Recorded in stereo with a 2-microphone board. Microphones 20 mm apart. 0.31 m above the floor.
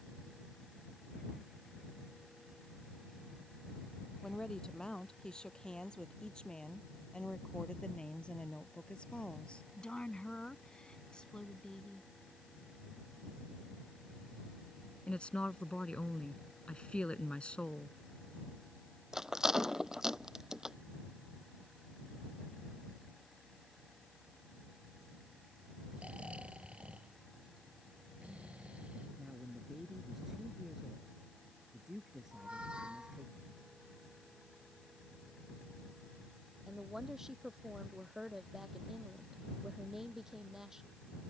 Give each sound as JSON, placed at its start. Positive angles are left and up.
{"t": 4.2, "sound": "a woman speaking", "side_deg": 35}
{"t": 9.8, "sound": "a woman speaking", "side_deg": 45}
{"t": 15.1, "sound": "a woman speaking", "side_deg": 60}
{"t": 19.1, "sound": "a rattle", "side_deg": -30}
{"t": 26.0, "sound": "snoring", "side_deg": -75}
{"t": 29.2, "sound": "a man speaking", "side_deg": -15}
{"t": 32.3, "sound": "a squeak", "side_deg": -50}
{"t": 36.7, "sound": "a woman speaking", "side_deg": -20}